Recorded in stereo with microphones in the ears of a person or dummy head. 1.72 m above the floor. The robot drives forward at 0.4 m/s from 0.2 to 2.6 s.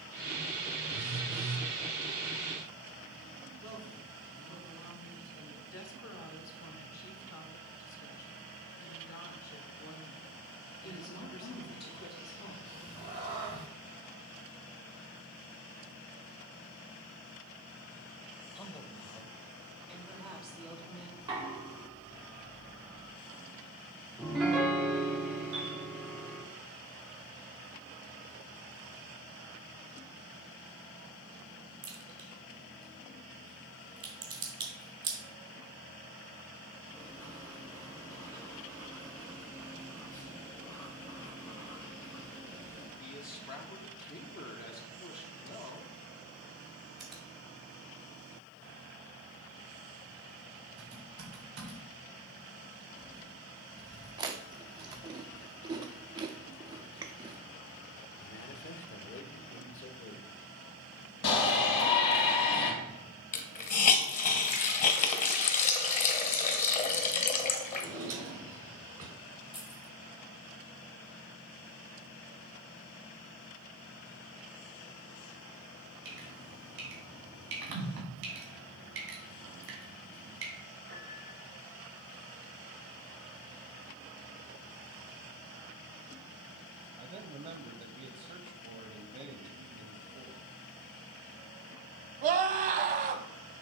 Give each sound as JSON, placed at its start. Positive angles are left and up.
{"t": 0.9, "sound": "a phone buzzing", "side_deg": -55, "distance_m": 1.5}
{"t": 3.6, "sound": "a man speaking", "side_deg": -65, "distance_m": 3.5}
{"t": 5.6, "sound": "a woman speaking", "side_deg": 80, "distance_m": 1.5}
{"t": 10.8, "sound": "a woman speaking", "side_deg": 50, "distance_m": 1.5}
{"t": 12.7, "sound": "a cat meowing", "side_deg": -20, "distance_m": 1.9}
{"t": 18.6, "sound": "a man speaking", "side_deg": 20, "distance_m": 0.6}
{"t": 19.9, "sound": "a woman speaking", "side_deg": 0, "distance_m": 1.6}
{"t": 21.2, "sound": "knocking", "side_deg": -20, "distance_m": 1.8}
{"t": 24.2, "sound": "a piano", "side_deg": -5, "distance_m": 0.6}
{"t": 25.5, "sound": "a piano", "side_deg": -70, "distance_m": 2.5}
{"t": 31.8, "sound": "a crack", "side_deg": -20, "distance_m": 1.6}
{"t": 36.9, "sound": "writing", "side_deg": 10, "distance_m": 1.5}
{"t": 43.0, "sound": "a man speaking", "side_deg": 30, "distance_m": 0.9}
{"t": 47.0, "sound": "a finger snap", "side_deg": -5, "distance_m": 0.9}
{"t": 50.8, "sound": "typing on a keyboard", "side_deg": -45, "distance_m": 1.8}
{"t": 54.2, "sound": "chewing", "side_deg": -20, "distance_m": 0.6}
{"t": 58.2, "sound": "a man speaking", "side_deg": 60, "distance_m": 1.1}
{"t": 61.2, "sound": "a shout", "side_deg": 70, "distance_m": 1.8}
{"t": 63.3, "sound": "a hiss", "side_deg": 40, "distance_m": 0.9}
{"t": 67.7, "sound": "a drawer", "side_deg": -20, "distance_m": 3.5}
{"t": 69.5, "sound": "keys jangling", "side_deg": 25, "distance_m": 1.2}
{"t": 76.0, "sound": "dripping", "side_deg": -60, "distance_m": 2.5}
{"t": 80.9, "sound": "a piano", "side_deg": -55, "distance_m": 4.0}
{"t": 87.0, "sound": "a man speaking", "side_deg": -40, "distance_m": 0.6}
{"t": 92.2, "sound": "a scream", "side_deg": -55, "distance_m": 0.6}